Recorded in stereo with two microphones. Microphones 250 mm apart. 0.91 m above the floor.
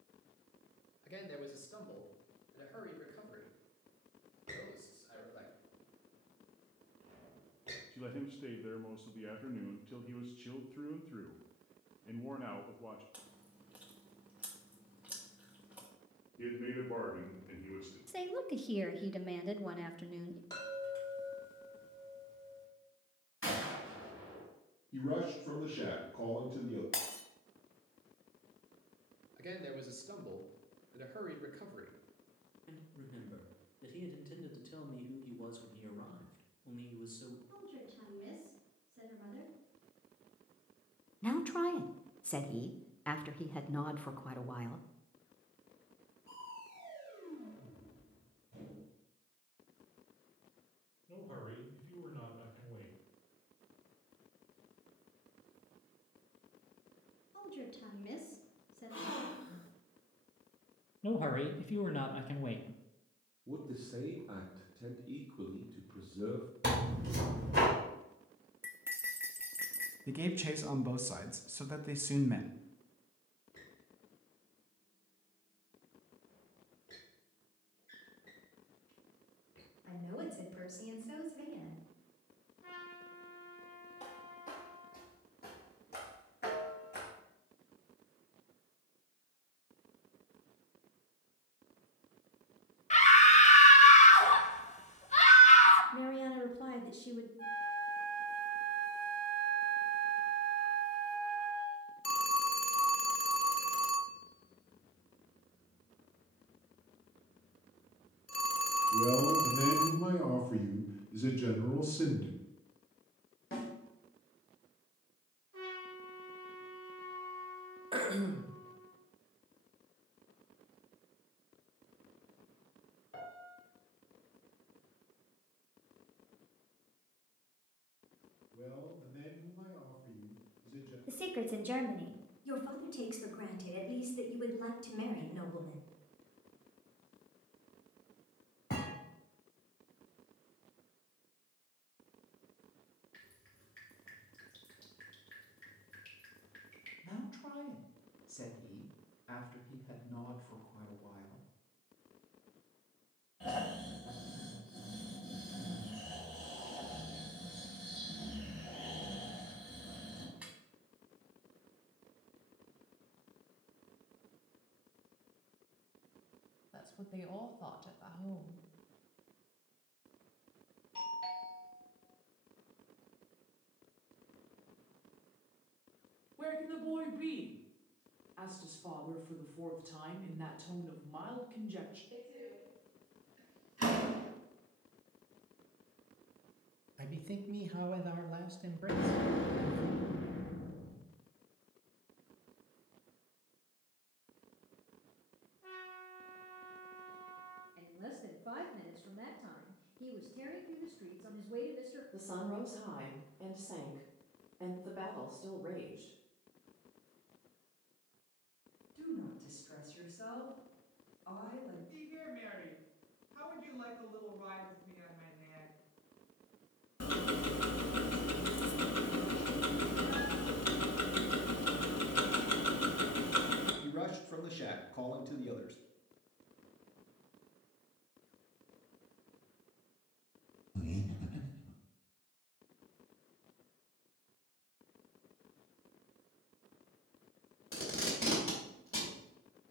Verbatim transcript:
Again, there was a stumble and a hurried recovery. Ghosts, I reflect. She let him stay there most of the afternoon till he was chilled through and through and worn out with watching. He had made a bargain, and he was... Say, look here, he demanded one afternoon. He rushed from the shack, calling to the other. Again, there was a stumble and a hurried recovery. And remember that he had intended to tell me who he was when he arrived, only he was so... Hold your tongue, miss, said her mother. Now try it, said he, after he had gnawed for quite a while. No hurry, if you were not, I can wait. Hold your tongue, miss, said she. No hurry, if you were not, I can wait. Would the same act tend equally to preserve... They gave chase on both sides, so that they soon met. I know it, said Percy, and so's Van. Mariana replied that she would... Well, the man whom I offer you is a General Sindhu. Well, the man whom I offer you is a General... The secret's in Germany. Your father takes for granted, at least, that you would like to marry a nobleman. Now try it, said he, after he had gnawed for quite a while. That's what they all thought at the home. Where can the boy be? Asked his father for the fourth time in that tone of mild conjecture. I bethink me how at our last embrace. And in less than five minutes from that time, he was tearing through the streets on his way to Mister The sun rose high and sank, and the battle still raged. Do not distress yourself. I like... See here, Mary. How would you like a little ride with me on my nag? He rushed from the shack, calling to the others.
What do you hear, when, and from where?
1.0 s a man speaking: 45° left (ahead or behind), 1.2 m; by 5.5 s 75° left (ahead or behind), 4 m
4.5 s a squeak: 30° right (ahead or behind), 2.5 m
7.9 s a man speaking: 5° left (ahead or behind), 0.6 m
13.1 s chewing: 5° right (ahead or behind), 1.1 m
16.4 s a man speaking: 55° left (ahead or behind), 1.9 m
18.1 s a woman speaking: centre (ahead or behind), 0.7 m
20.5 s a chime: 15° left (ahead or behind), 1.9 m
23.4 s a gunshot: 55° left (ahead or behind), 3 m
24.9 s a man speaking: 40° left (ahead or behind), 1.5 m
26.9 s breaking glass: 55° left (ahead or behind), 0.8 m
29.4 s a man speaking: 40° right (ahead or behind), 1.1 m
32.7 s a man speaking: 35° left (ahead or behind), 1.5 m
37.5 s a woman speaking: 60° right (ahead or behind), 3.5 m
41.2 s a woman speaking: 5° left (ahead or behind), 0.5 m
46.3 s crushing: 45° right (ahead or behind), 3.5 m
51.1 s a man speaking: 25° left (ahead or behind), 2.5 m
57.3 s a woman speaking: 40° left (ahead or behind), 1.5 m
58.9 s a gasp: 50° left (ahead or behind), 0.8 m
61.0 s a man speaking: 30° left (ahead or behind), 0.7 m
63.5 s a man speaking: 15° right (ahead or behind), 0.9 m
66.6 s tearing paper: 45° right (ahead or behind), 3.5 m
68.6 s cutlery clinking: 10° right (ahead or behind), 0.6 m
70.1 s a man speaking: 10° right (ahead or behind), 0.6 m
73.5 s a squeak: 90° left, 2 m
79.8 s a woman speaking: 40° right (ahead or behind), 3 m
82.6 s a trumpet: 55° left (ahead or behind), 2 m
84.0 s footsteps: 25° left (ahead or behind), 1.6 m; by 87.1 s 45° left (ahead or behind), 3.5 m
86.4 s a piano: 70° left (ahead or behind), 1.1 m
92.9 s a scream: 30° left (ahead or behind), 0.7 m
95.9 s a woman speaking: 45° left (ahead or behind), 1.4 m
97.4 s a flute: 75° right (ahead or behind), 1.1 m
102.0 s a phone ringing: 75° left (ahead or behind), 0.6 m
108.9 s a man speaking: 10° left (ahead or behind), 1.5 m
113.5 s a snare drum: 55° left (ahead or behind), 2.5 m
115.5 s a trumpet: 65° right (ahead or behind), 2.5 m
117.9 s throat clearing: 20° right (ahead or behind), 0.9 m
123.1 s a piano: 65° left (ahead or behind), 1.7 m
128.5 s a man speaking: 45° left (ahead or behind), 3.5 m
131.1 s a woman speaking: 5° right (ahead or behind), 1.2 m
132.4 s a woman speaking: 70° left (ahead or behind), 1.8 m
138.7 s a thud: 50° left (ahead or behind), 2.5 m
143.1 s dripping: 65° left (ahead or behind), 3 m
147.0 s a woman speaking: 55° left (ahead or behind), 1.3 m
153.4 s snoring: 65° left (ahead or behind), 3.5 m
160.3 s dripping: 5° right (ahead or behind), 1.1 m
166.7 s a woman speaking: 20° left (ahead or behind), 1.0 m
170.9 s a doorbell: 20° right (ahead or behind), 3 m
176.4 s a woman speaking: 5° right (ahead or behind), 2 m
182.1 s a door slam: 70° right (ahead or behind), 1.3 m
187.0 s a man speaking: 40° right (ahead or behind), 0.8 m
188.9 s an explosion: 50° left (ahead or behind), 0.8 m
195.6 s a trumpet: 10° left (ahead or behind), 2.5 m
197.8 s a woman speaking: 45° right (ahead or behind), 0.8 m
202.1 s a woman speaking: 10° right (ahead or behind), 1.8 m
208.9 s a woman speaking: 75° left (ahead or behind), 3.5 m
211.9 s a woman speaking: 65° left (ahead or behind), 4 m
217.0 s ticking: 85° left, 0.7 m
223.8 s a man speaking: 45° left (ahead or behind), 1.4 m
230.8 s breathing: 35° left (ahead or behind), 1.3 m
237.7 s tape being pulled: 55° left (ahead or behind), 1.9 m